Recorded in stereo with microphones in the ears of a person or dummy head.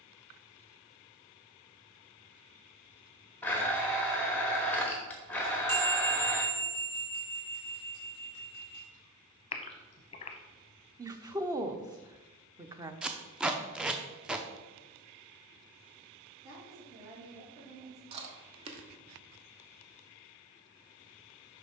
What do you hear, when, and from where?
3.4 s a blender: 10° left (ahead or behind), 1.0 m
5.4 s a chime: 35° right (ahead or behind), 2.5 m
9.5 s a gasp: 35° left (ahead or behind), 0.6 m
11.0 s a woman speaking: 20° right (ahead or behind), 0.6 m
13.0 s tape being pulled: 5° right (ahead or behind), 0.6 m
16.4 s a woman speaking: 70° right (ahead or behind), 3.5 m
18.1 s chewing: 35° right (ahead or behind), 0.9 m